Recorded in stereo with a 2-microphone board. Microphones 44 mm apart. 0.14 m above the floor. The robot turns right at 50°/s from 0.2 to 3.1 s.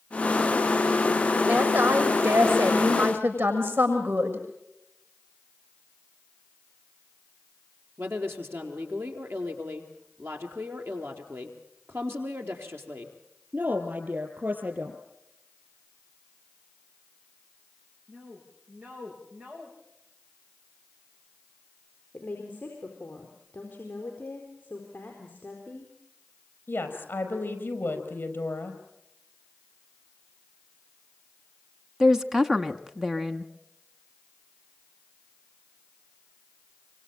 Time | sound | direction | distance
1.5 | a woman speaking | 150° right | 7 m
8.0 | a woman speaking | 70° right (ahead or behind) | 4 m
13.5 | a woman speaking | 45° right (ahead or behind) | 4 m
18.1 | a woman speaking | 35° right (ahead or behind) | 10 m
22.1 | a woman speaking | 35° left (ahead or behind) | 4.5 m
26.7 | a woman speaking | 45° left (ahead or behind) | 4.5 m
32.0 | a woman speaking | 10° right (ahead or behind) | 1.1 m